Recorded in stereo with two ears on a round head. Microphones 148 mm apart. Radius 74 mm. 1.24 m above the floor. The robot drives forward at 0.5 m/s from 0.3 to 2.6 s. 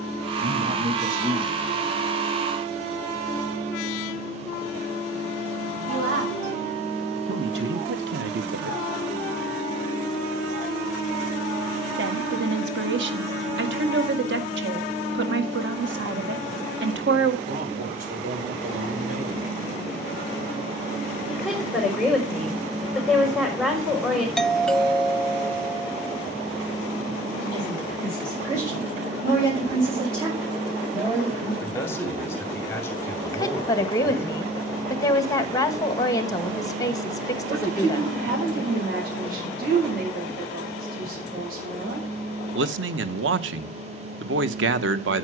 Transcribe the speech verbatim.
not make us lose it. You laughed. Don't need to. What can I do for her? Then, with an inspiration, I turned over the deck chair, put my foot on the side of it, and tore away. You couldn't but agree with me, but there was that rascal orient. He isn't the Princess of Christian, nor yet the Princess of Tech, nor the best it is that the adjective. You couldn't but agree with me, but there was that wrathful Oriental with his face as fixed what as a Buddha. What do people who haven't any imagination do when they read their books, do you suppose, Flora? Listening and watching, the boys gathered by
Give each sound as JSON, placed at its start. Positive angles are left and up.
{"t": 0.4, "sound": "a man speaking", "side_deg": -40, "distance_m": 1.3}
{"t": 5.9, "sound": "a woman speaking", "side_deg": -90, "distance_m": 2.5}
{"t": 7.3, "sound": "a man speaking", "side_deg": -65, "distance_m": 0.7}
{"t": 12.0, "sound": "a woman speaking", "side_deg": -80, "distance_m": 1.9}
{"t": 17.5, "sound": "a man speaking", "side_deg": -55, "distance_m": 5.5}
{"t": 21.3, "sound": "a woman speaking", "side_deg": -5, "distance_m": 4.5}
{"t": 24.4, "sound": "a doorbell", "side_deg": 5, "distance_m": 0.5}
{"t": 27.4, "sound": "a woman speaking", "side_deg": -25, "distance_m": 7.0}
{"t": 31.6, "sound": "a man speaking", "side_deg": 15, "distance_m": 2.5}
{"t": 33.2, "sound": "a woman speaking", "side_deg": 20, "distance_m": 1.7}
{"t": 37.5, "sound": "a woman speaking", "side_deg": -60, "distance_m": 6.5}
{"t": 42.5, "sound": "a man speaking", "side_deg": -80, "distance_m": 1.1}